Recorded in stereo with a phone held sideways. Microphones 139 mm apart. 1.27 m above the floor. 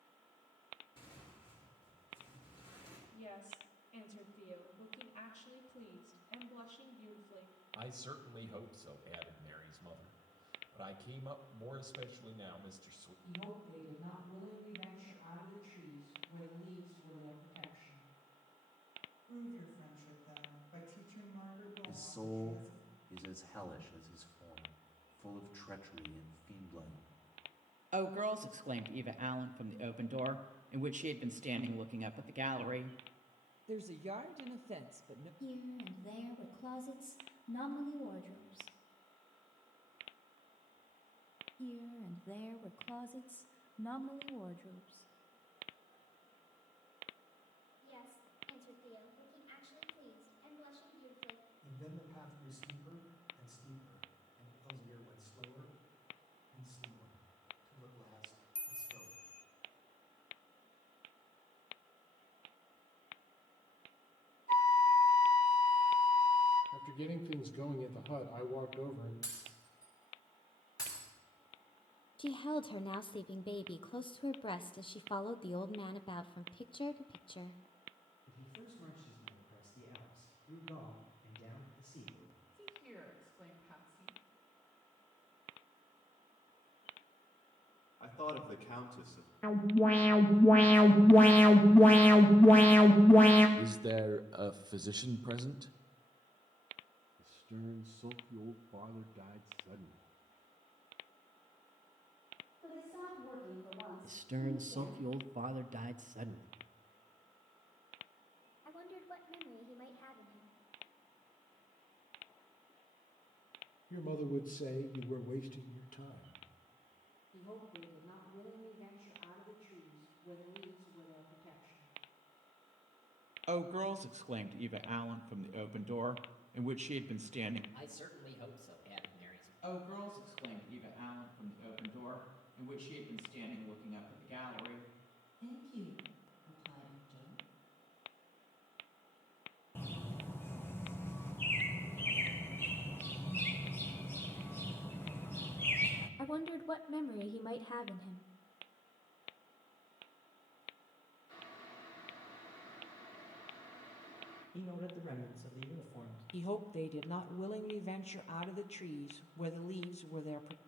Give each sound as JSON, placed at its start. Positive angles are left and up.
{"t": 1.0, "sound": "tearing paper", "side_deg": 35, "distance_m": 5.0}
{"t": 3.1, "sound": "a woman speaking", "side_deg": 60, "distance_m": 2.0}
{"t": 7.8, "sound": "a man speaking", "side_deg": -30, "distance_m": 1.3}
{"t": 13.2, "sound": "a woman speaking", "side_deg": 85, "distance_m": 9.5}
{"t": 19.3, "sound": "a woman speaking", "side_deg": 85, "distance_m": 8.0}
{"t": 21.9, "sound": "a man speaking", "side_deg": 15, "distance_m": 1.7}
{"t": 27.9, "sound": "a woman speaking", "side_deg": -65, "distance_m": 0.7}
{"t": 33.7, "sound": "a woman speaking", "side_deg": -50, "distance_m": 0.6}
{"t": 35.4, "sound": "a woman speaking", "side_deg": 80, "distance_m": 2.5}
{"t": 41.6, "sound": "a woman speaking", "side_deg": 10, "distance_m": 0.8}
{"t": 47.8, "sound": "a woman speaking", "side_deg": 50, "distance_m": 4.0}
{"t": 51.6, "sound": "a man speaking", "side_deg": 30, "distance_m": 8.0}
{"t": 58.5, "sound": "a chime", "side_deg": 80, "distance_m": 0.6}
{"t": 64.5, "sound": "a flute", "side_deg": 65, "distance_m": 2.0}
{"t": 66.7, "sound": "a man speaking", "side_deg": 40, "distance_m": 1.3}
{"t": 69.2, "sound": "breaking glass", "side_deg": 25, "distance_m": 5.0}
{"t": 72.2, "sound": "a woman speaking", "side_deg": 40, "distance_m": 0.6}
{"t": 78.3, "sound": "a man speaking", "side_deg": 80, "distance_m": 4.0}
{"t": 82.5, "sound": "a woman speaking", "side_deg": 5, "distance_m": 2.5}
{"t": 88.0, "sound": "a man speaking", "side_deg": 55, "distance_m": 2.5}
{"t": 89.4, "sound": "an alarm", "side_deg": 15, "distance_m": 1.3}
{"t": 93.6, "sound": "a man speaking", "side_deg": -30, "distance_m": 0.5}
{"t": 97.2, "sound": "a man speaking", "side_deg": -55, "distance_m": 0.5}
{"t": 102.6, "sound": "a woman speaking", "side_deg": 50, "distance_m": 7.0}
{"t": 104.0, "sound": "a man speaking", "side_deg": -65, "distance_m": 0.7}
{"t": 108.7, "sound": "a woman speaking", "side_deg": 30, "distance_m": 3.0}
{"t": 113.9, "sound": "a man speaking", "side_deg": 80, "distance_m": 1.5}
{"t": 117.3, "sound": "a woman speaking", "side_deg": 55, "distance_m": 3.0}
{"t": 123.5, "sound": "a woman speaking", "side_deg": -60, "distance_m": 0.7}
{"t": 127.7, "sound": "a man speaking", "side_deg": 65, "distance_m": 2.0}
{"t": 129.6, "sound": "a woman speaking", "side_deg": 75, "distance_m": 6.5}
{"t": 135.4, "sound": "a woman speaking", "side_deg": 70, "distance_m": 6.0}
{"t": 139.8, "sound": "a bird", "side_deg": 15, "distance_m": 0.7}
{"t": 146.2, "sound": "a woman speaking", "side_deg": 30, "distance_m": 0.8}
{"t": 151.3, "sound": "boiling", "side_deg": 40, "distance_m": 4.0}
{"t": 154.5, "sound": "a man speaking", "side_deg": 45, "distance_m": 2.0}
{"t": 156.3, "sound": "a woman speaking", "side_deg": 55, "distance_m": 0.7}